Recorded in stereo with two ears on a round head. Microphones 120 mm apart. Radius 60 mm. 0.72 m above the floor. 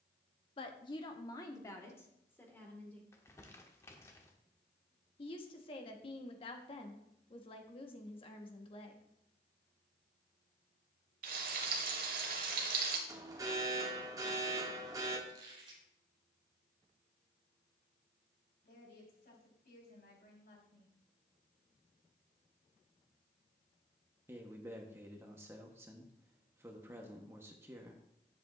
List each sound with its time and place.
0.6 s a woman speaking: 40° left (ahead or behind), 1.0 m; by 3.0 s 15° left (ahead or behind), 2.5 m
3.1 s crumpling: 20° left (ahead or behind), 1.1 m
5.2 s a woman speaking: 40° left (ahead or behind), 1.2 m
11.2 s frying: 65° right (ahead or behind), 1.6 m
13.1 s an alarm: 30° right (ahead or behind), 1.2 m
15.3 s a squeak: 35° right (ahead or behind), 3 m
18.6 s a woman speaking: 75° left (ahead or behind), 4 m
24.3 s a man speaking: 20° right (ahead or behind), 1.0 m